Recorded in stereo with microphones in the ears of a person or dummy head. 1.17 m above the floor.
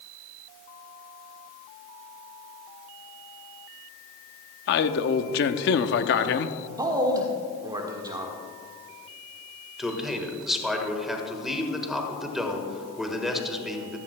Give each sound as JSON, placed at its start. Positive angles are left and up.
{"t": 4.7, "sound": "a man speaking", "side_deg": 60, "distance_m": 0.8}
{"t": 6.8, "sound": "a man speaking", "side_deg": -20, "distance_m": 1.4}
{"t": 9.8, "sound": "a man speaking", "side_deg": 0, "distance_m": 1.3}